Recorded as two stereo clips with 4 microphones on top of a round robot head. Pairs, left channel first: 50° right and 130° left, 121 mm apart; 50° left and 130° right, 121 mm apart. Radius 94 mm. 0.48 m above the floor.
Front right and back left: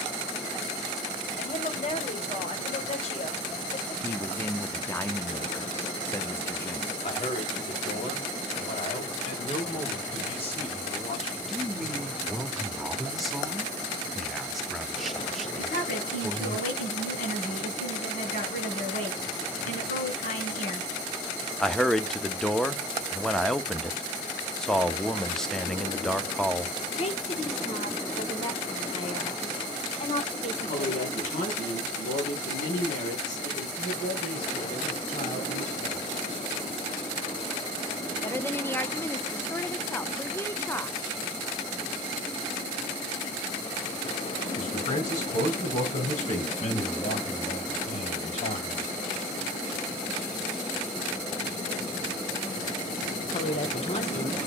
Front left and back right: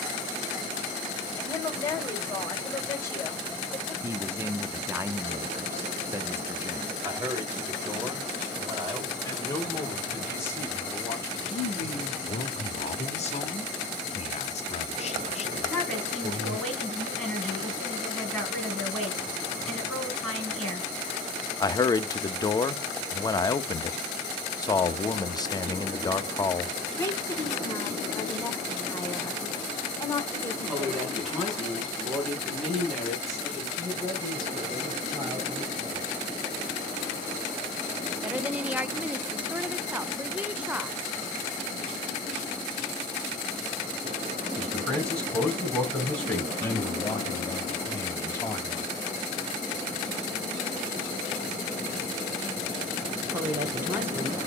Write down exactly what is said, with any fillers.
Him up there we saw. I think I bet you. He was in with the diamond maker, said Mister Jenks. I heard it through the door, but I at no moment could he see him watching. Do you mean Wilton Robinson? He asked rather sheepishly. Rabbit used to awaken his energy as soon as they had got rid of their weight in the early time here. I hurried to the door, and when I opened it, saw a woman standing in the dark hall. Take to these lines for the next empire, and occupation. Although the continent lauded the many merits of the pre-ordinance of child and better than any argument is the sword of itself. We're here to try. Mister Francis closed the book on his feet. And he was walking around the room and talking. Probably like the continent.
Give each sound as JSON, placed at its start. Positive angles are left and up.
{"t": 1.4, "sound": "a woman speaking", "azimuth_deg": -20, "distance_m": 3.5}
{"t": 4.0, "sound": "a man speaking", "azimuth_deg": -95, "distance_m": 0.7}
{"t": 7.0, "sound": "a man speaking", "azimuth_deg": -70, "distance_m": 3.5}
{"t": 9.2, "sound": "a man speaking", "azimuth_deg": -20, "distance_m": 3.0}
{"t": 11.5, "sound": "a man speaking", "azimuth_deg": 40, "distance_m": 1.3}
{"t": 15.6, "sound": "a woman speaking", "azimuth_deg": -40, "distance_m": 6.0}
{"t": 21.6, "sound": "a man speaking", "azimuth_deg": 35, "distance_m": 0.8}
{"t": 27.0, "sound": "a woman speaking", "azimuth_deg": -15, "distance_m": 2.0}
{"t": 30.5, "sound": "a woman speaking", "azimuth_deg": -45, "distance_m": 5.0}
{"t": 33.8, "sound": "a man speaking", "azimuth_deg": -70, "distance_m": 5.0}
{"t": 38.2, "sound": "a woman speaking", "azimuth_deg": -75, "distance_m": 0.7}
{"t": 44.6, "sound": "a man speaking", "azimuth_deg": -35, "distance_m": 5.0}
{"t": 46.6, "sound": "a man speaking", "azimuth_deg": -30, "distance_m": 4.0}
{"t": 53.2, "sound": "a woman speaking", "azimuth_deg": -65, "distance_m": 2.0}